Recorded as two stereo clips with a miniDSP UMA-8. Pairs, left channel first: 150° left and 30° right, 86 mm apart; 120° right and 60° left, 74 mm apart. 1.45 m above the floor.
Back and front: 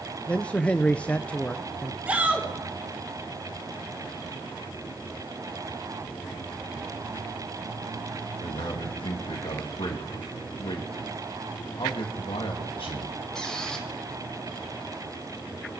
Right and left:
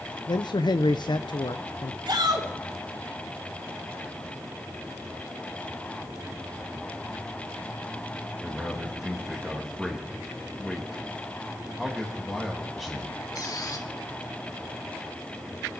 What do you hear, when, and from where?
0.3 s a man speaking: 135° right, 0.6 m
2.1 s a shout: 45° left, 3.5 m
8.4 s a man speaking: 145° left, 2.0 m
13.3 s a squeak: 130° right, 1.8 m